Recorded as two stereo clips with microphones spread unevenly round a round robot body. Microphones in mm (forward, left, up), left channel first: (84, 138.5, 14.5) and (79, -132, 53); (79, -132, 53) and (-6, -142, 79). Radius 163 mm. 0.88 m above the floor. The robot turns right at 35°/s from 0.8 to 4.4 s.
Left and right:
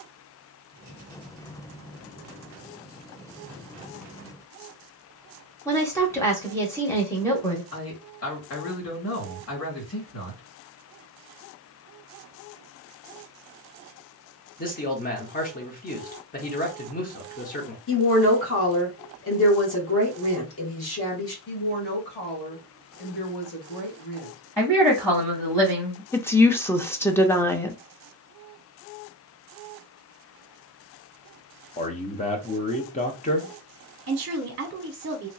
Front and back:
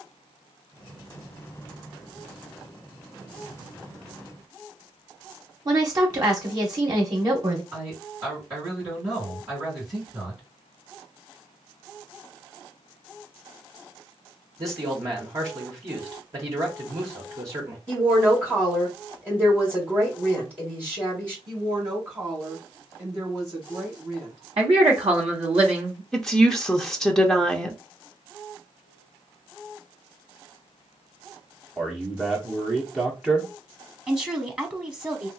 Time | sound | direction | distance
5.7 | a woman speaking | 150° left | 1.0 m
7.7 | a man speaking | 120° left | 2 m
14.6 | a man speaking | 130° left | 0.8 m
17.9 | a woman speaking | 105° left | 1.6 m
21.5 | a woman speaking | 125° left | 1.4 m
24.6 | a woman speaking | 165° left | 0.8 m
26.1 | a woman speaking | 40° left | 0.6 m
31.8 | a man speaking | 85° left | 0.8 m
34.1 | a woman speaking | 80° right | 0.9 m